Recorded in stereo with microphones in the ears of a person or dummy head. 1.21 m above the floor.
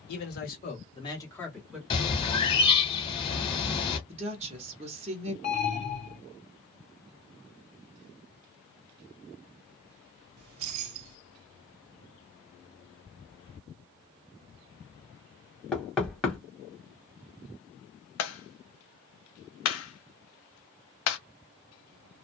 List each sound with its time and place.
0.1 s a man speaking: 55° left (ahead or behind), 1.2 m; by 1.8 s centre (ahead or behind), 1.0 m
1.9 s a bird: 25° left (ahead or behind), 1.0 m
4.1 s a woman speaking: 25° right (ahead or behind), 0.7 m
5.4 s an alarm: 45° left (ahead or behind), 1.0 m
10.4 s keys jangling: 80° right, 0.7 m
15.7 s knocking: 5° left (ahead or behind), 0.9 m
18.2 s a clap: 75° left (ahead or behind), 0.6 m